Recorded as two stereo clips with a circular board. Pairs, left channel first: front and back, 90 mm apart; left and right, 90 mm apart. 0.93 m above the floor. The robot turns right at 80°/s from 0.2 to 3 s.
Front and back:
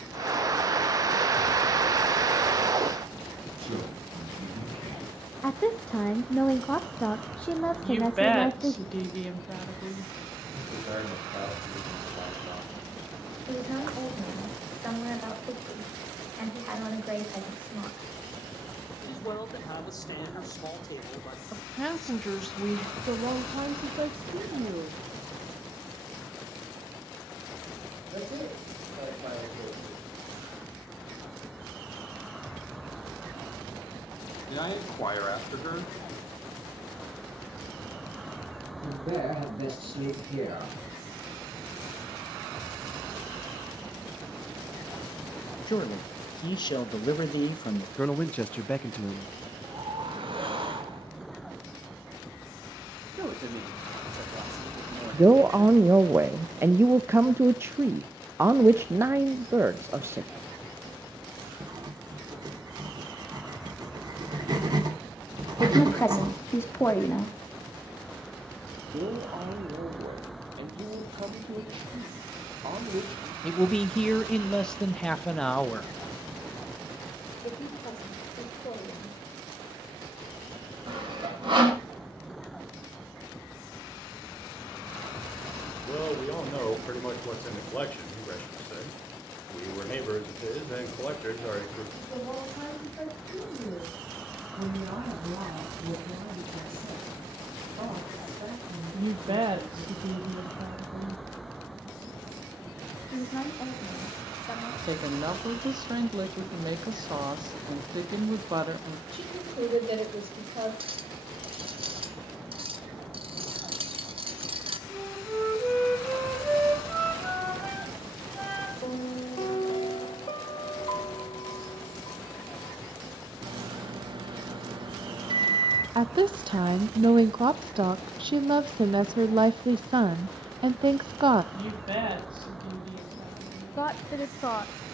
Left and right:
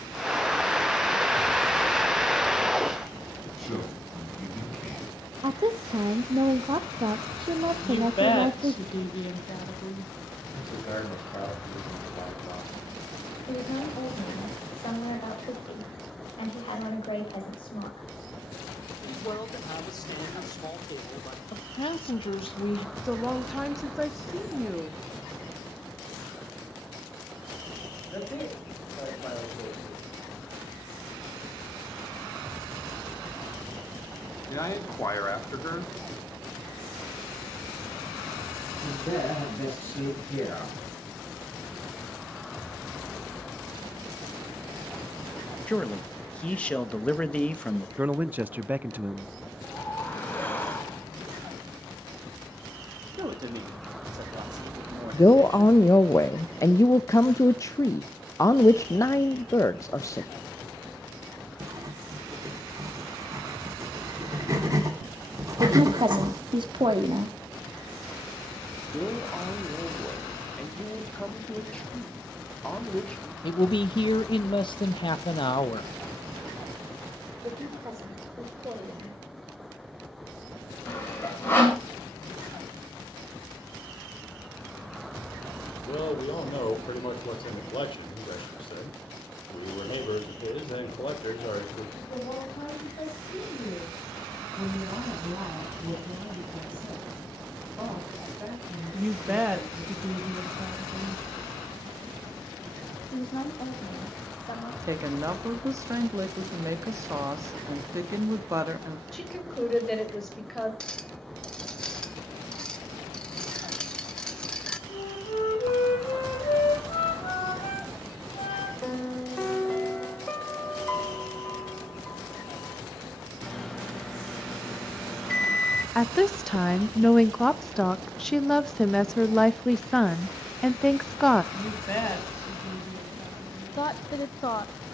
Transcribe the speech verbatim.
At this time, knowing God's thoughts, do not connect your life with He can be emphatically. It's a garden of clouds. There was an old man, somewhere about fifty, and he had on a gray peasant smock. It is well to have a stand or small table, but the passengers, we it's a long time since I've seen you. That's it. May I inquire after her? The bear had best sleep here. Surely he shall deliver thee from the... Colonel Winchester beckoned to him. Show it to me, said Roxy with more... Go on your way, and you will come to a tree on which nine birds are sitting. There's no cutting. He's poor, you know. Go on your way, and you will come to a tree on which... It will be here in less than half an hour. There's no present. He's poor, you know. Well, we all know pretty much what's in the collection, Reginald said. We were neighbors of his, and collectors are a group. It's a long time since I've seen you. Only I have lost what lies myself. Oh, fascinating. You bet, she gave you emphatically. He was not an old man. Somewhat. Take enough of the strained liquid to make a sauce and thicken with butter and... She concluded that it was because... At this time, knowing Klopstock, she loves him as her lively son, and thanks God. You bet, she gave you emphatically. God-fitted thought.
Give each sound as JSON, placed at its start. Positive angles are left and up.
{"t": 3.6, "sound": "a man speaking", "azimuth_deg": 180, "distance_m": 9.0}
{"t": 5.4, "sound": "a woman speaking", "azimuth_deg": -75, "distance_m": 0.9}
{"t": 7.8, "sound": "a woman speaking", "azimuth_deg": 85, "distance_m": 2.5}
{"t": 10.5, "sound": "a man speaking", "azimuth_deg": 135, "distance_m": 7.0}
{"t": 13.5, "sound": "a woman speaking", "azimuth_deg": 105, "distance_m": 5.5}
{"t": 19.0, "sound": "a man speaking", "azimuth_deg": 45, "distance_m": 2.0}
{"t": 21.5, "sound": "a woman speaking", "azimuth_deg": 85, "distance_m": 1.5}
{"t": 23.0, "sound": "a woman speaking", "azimuth_deg": 180, "distance_m": 1.5}
{"t": 28.1, "sound": "a man speaking", "azimuth_deg": 155, "distance_m": 5.5}
{"t": 34.5, "sound": "a man speaking", "azimuth_deg": 35, "distance_m": 2.5}
{"t": 38.8, "sound": "a man speaking", "azimuth_deg": 160, "distance_m": 8.5}
{"t": 45.7, "sound": "a man speaking", "azimuth_deg": 15, "distance_m": 1.3}
{"t": 48.0, "sound": "a man speaking", "azimuth_deg": -55, "distance_m": 0.5}
{"t": 49.6, "sound": "a whoosh", "azimuth_deg": 160, "distance_m": 2.5}
{"t": 53.2, "sound": "a woman speaking", "azimuth_deg": -130, "distance_m": 2.0}
{"t": 55.1, "sound": "a man speaking", "azimuth_deg": 130, "distance_m": 0.6}
{"t": 61.6, "sound": "writing", "azimuth_deg": -140, "distance_m": 2.5}
{"t": 65.6, "sound": "a woman speaking", "azimuth_deg": -65, "distance_m": 2.0}
{"t": 68.8, "sound": "a man speaking", "azimuth_deg": 165, "distance_m": 2.5}
{"t": 73.4, "sound": "a man speaking", "azimuth_deg": 80, "distance_m": 0.9}
{"t": 77.4, "sound": "a woman speaking", "azimuth_deg": -30, "distance_m": 3.5}
{"t": 80.9, "sound": "sawing", "azimuth_deg": 155, "distance_m": 6.0}
{"t": 85.9, "sound": "a man speaking", "azimuth_deg": 75, "distance_m": 3.5}
{"t": 92.0, "sound": "a woman speaking", "azimuth_deg": 85, "distance_m": 5.0}
{"t": 94.6, "sound": "a woman speaking", "azimuth_deg": -165, "distance_m": 8.0}
{"t": 98.9, "sound": "a woman speaking", "azimuth_deg": -165, "distance_m": 1.4}
{"t": 103.1, "sound": "a woman speaking", "azimuth_deg": 60, "distance_m": 3.0}
{"t": 104.8, "sound": "a woman speaking", "azimuth_deg": -145, "distance_m": 1.6}
{"t": 109.1, "sound": "a woman speaking", "azimuth_deg": 175, "distance_m": 4.0}
{"t": 110.8, "sound": "a clink", "azimuth_deg": 170, "distance_m": 1.0}
{"t": 114.9, "sound": "a flute", "azimuth_deg": 90, "distance_m": 5.5}
{"t": 118.8, "sound": "a piano", "azimuth_deg": 15, "distance_m": 2.0}
{"t": 123.4, "sound": "a microwave", "azimuth_deg": 175, "distance_m": 1.1}
{"t": 126.0, "sound": "a woman speaking", "azimuth_deg": 175, "distance_m": 0.6}
{"t": 131.5, "sound": "a woman speaking", "azimuth_deg": 155, "distance_m": 5.5}
{"t": 133.8, "sound": "a woman speaking", "azimuth_deg": 55, "distance_m": 0.7}